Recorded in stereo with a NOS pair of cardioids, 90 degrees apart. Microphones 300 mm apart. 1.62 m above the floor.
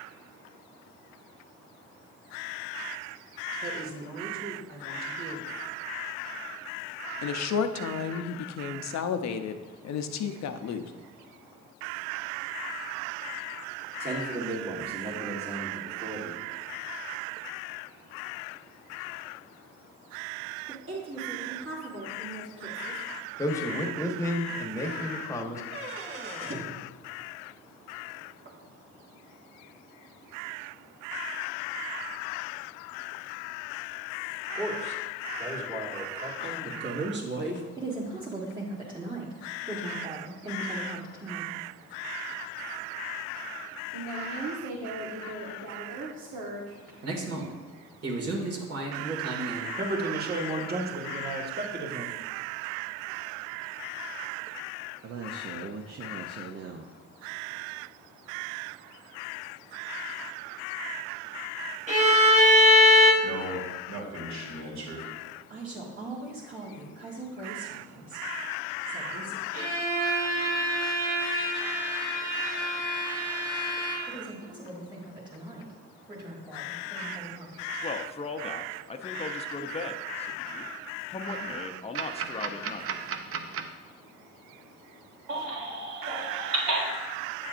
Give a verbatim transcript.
That is the only treat I want to give. In a short time, he became salivated, and his teeth got loose. Send for the big ones and never examine them before you. The intimacy is impossible in those cases. Those who went with him and made him the promise. Of course. That is why I the governor's wife. It is impossible to think of it tonight, returned Belle, in another point of time. And now him stayed there either dagger, scourge. Next moment, he resumed his quiet and reclining in. Pemberton is showing more judgment than I expected of him. Alas, sir, what shall I say now? I shall always call you Cousin Grace Hawkins, said Lizzie. It is impossible to think of it tonight, returned Belle. Well, for all that, I think I'll just go to bed, said the Duke. Come what may, I'll not stir out at night.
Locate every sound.
3.6 s a woman speaking: 45° right, 2 m
7.2 s a woman speaking: 60° left, 0.7 m
14.0 s a man speaking: 35° right, 2 m
20.7 s a woman speaking: 45° right, 2.5 m
23.4 s a man speaking: 10° left, 1.2 m
25.7 s a squeak: 45° right, 1.6 m
34.5 s a man speaking: 25° right, 1.9 m
36.4 s a woman speaking: 40° right, 1.8 m
37.8 s a woman speaking: 20° right, 1.6 m
43.9 s a woman speaking: 60° right, 1.2 m
47.0 s a man speaking: 50° right, 2 m
49.8 s a man speaking: 30° right, 1.5 m
55.0 s a man speaking: 45° right, 0.6 m
61.9 s a violin: 25° right, 1.1 m
63.2 s a man speaking: 65° right, 2.5 m
65.5 s a woman speaking: 50° right, 1.9 m
69.5 s a violin: 65° right, 3 m
74.1 s a woman speaking: 15° right, 1.9 m
77.8 s a man speaking: 20° left, 0.7 m
82.0 s ticking: 50° right, 0.6 m
85.3 s a baby crying: 65° right, 2.5 m